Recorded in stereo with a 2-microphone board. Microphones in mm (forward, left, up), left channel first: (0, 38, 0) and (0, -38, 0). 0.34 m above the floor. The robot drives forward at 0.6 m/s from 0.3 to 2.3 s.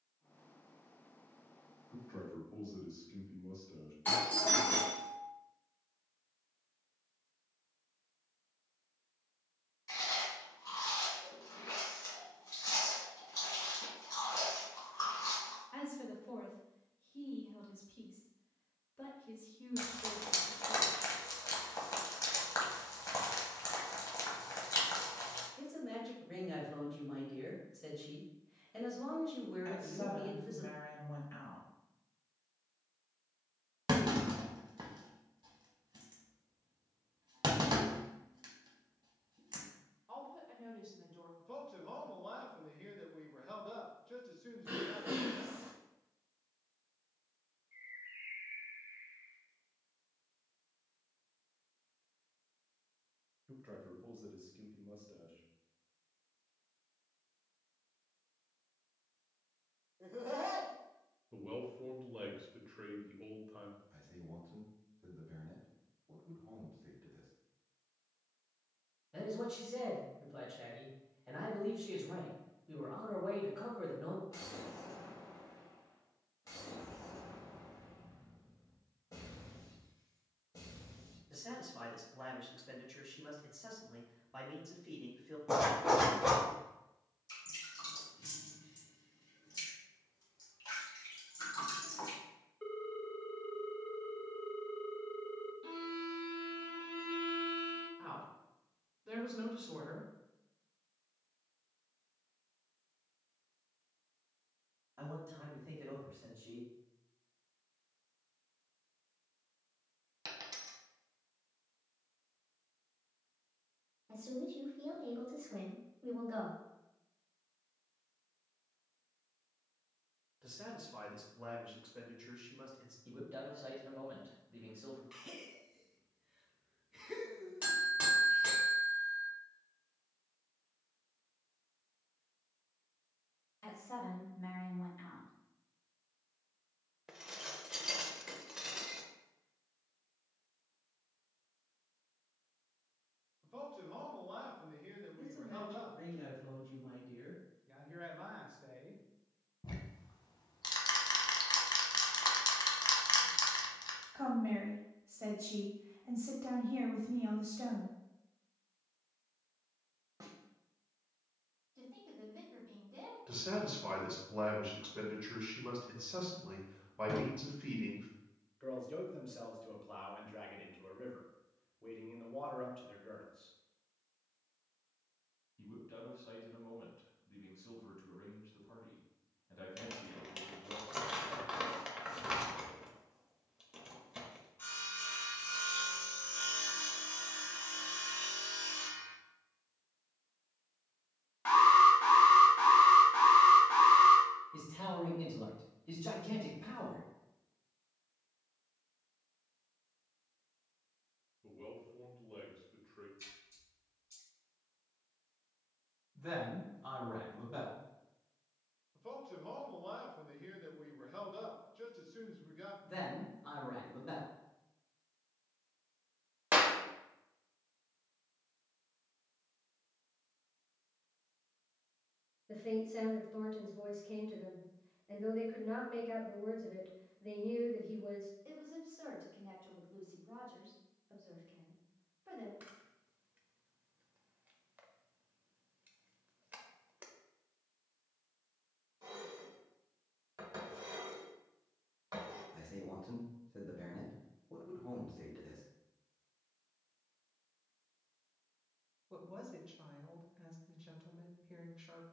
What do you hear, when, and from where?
1.9 s a man speaking: 55° left (ahead or behind), 2.0 m
4.0 s a doorbell: 25° left (ahead or behind), 1.6 m
9.9 s chewing: 55° left (ahead or behind), 2 m
15.7 s a woman speaking: 30° left (ahead or behind), 1.2 m
19.8 s frying: 50° left (ahead or behind), 0.8 m
25.6 s a woman speaking: centre (ahead or behind), 1.4 m
29.6 s a woman speaking: 40° left (ahead or behind), 1.2 m
33.9 s a clunk: 75° right (ahead or behind), 0.7 m
40.1 s a woman speaking: 20° right (ahead or behind), 0.9 m
41.4 s a man speaking: 5° left (ahead or behind), 0.8 m
44.6 s throat clearing: 30° right (ahead or behind), 1.3 m
47.7 s a bird: 30° right (ahead or behind), 1.3 m
53.5 s a man speaking: 25° right (ahead or behind), 1.1 m
60.0 s laughter: 35° right (ahead or behind), 1.3 m
61.3 s a man speaking: 15° right (ahead or behind), 0.8 m
63.9 s a man speaking: 40° right (ahead or behind), 1.8 m
69.1 s a man speaking: 10° right (ahead or behind), 1.9 m
74.3 s an explosion: 50° left (ahead or behind), 1.1 m
81.3 s a man speaking: 5° right (ahead or behind), 1.0 m
85.5 s a zipper: 5° right (ahead or behind), 1.7 m
87.3 s dripping: 70° left (ahead or behind), 1.8 m
92.6 s a ringtone: 15° left (ahead or behind), 0.6 m
95.6 s a violin: 85° right, 0.7 m
98.0 s a woman speaking: 15° right (ahead or behind), 1.2 m
105.0 s a man speaking: 40° right (ahead or behind), 1.6 m
110.2 s a dropped coin: 60° right (ahead or behind), 0.7 m
114.1 s a woman speaking: 40° right (ahead or behind), 1.3 m
120.4 s a man speaking: 15° right (ahead or behind), 0.9 m
123.0 s a man speaking: 30° right (ahead or behind), 1.7 m
125.1 s a gasp: 5° right (ahead or behind), 0.8 m
127.6 s a buzzer: 20° right (ahead or behind), 1.5 m
133.6 s a woman speaking: 45° left (ahead or behind), 1.3 m
137.1 s dishes clattering: 10° right (ahead or behind), 0.5 m
143.4 s a man speaking: 15° right (ahead or behind), 1.1 m
145.2 s a woman speaking: 40° left (ahead or behind), 2.0 m
147.7 s a man speaking: 20° right (ahead or behind), 0.8 m
149.6 s ticking: 75° left (ahead or behind), 0.6 m
154.1 s a woman speaking: 40° right (ahead or behind), 1.6 m
160.2 s a snare drum: 50° right (ahead or behind), 0.6 m
161.8 s a woman speaking: 45° right (ahead or behind), 1.7 m
163.3 s a man speaking: 20° right (ahead or behind), 1.1 m
167.1 s a drawer: 5° left (ahead or behind), 0.9 m
168.6 s a man speaking: 10° left (ahead or behind), 1.1 m
175.6 s a man speaking: 40° left (ahead or behind), 1.7 m
179.8 s crumpling: 10° right (ahead or behind), 0.7 m
184.6 s sawing: 30° left (ahead or behind), 0.7 m
191.4 s an alarm: 25° left (ahead or behind), 0.9 m
194.5 s a man speaking: 30° left (ahead or behind), 1.1 m
201.4 s a man speaking: 15° left (ahead or behind), 1.1 m
203.2 s a splash: 40° right (ahead or behind), 1.5 m
206.2 s a man speaking: 25° right (ahead or behind), 1.7 m
208.9 s a man speaking: centre (ahead or behind), 0.9 m
212.8 s a man speaking: 15° left (ahead or behind), 1.3 m
216.5 s a clap: 25° right (ahead or behind), 0.6 m
222.5 s a woman speaking: 10° left (ahead or behind), 0.8 m
228.4 s a woman speaking: 30° right (ahead or behind), 1.4 m
232.6 s a camera shutter: 25° right (ahead or behind), 0.5 m
239.0 s dishes clattering: 60° right (ahead or behind), 1.7 m
242.5 s a man speaking: 15° left (ahead or behind), 1.1 m
249.1 s a woman speaking: 10° right (ahead or behind), 1.0 m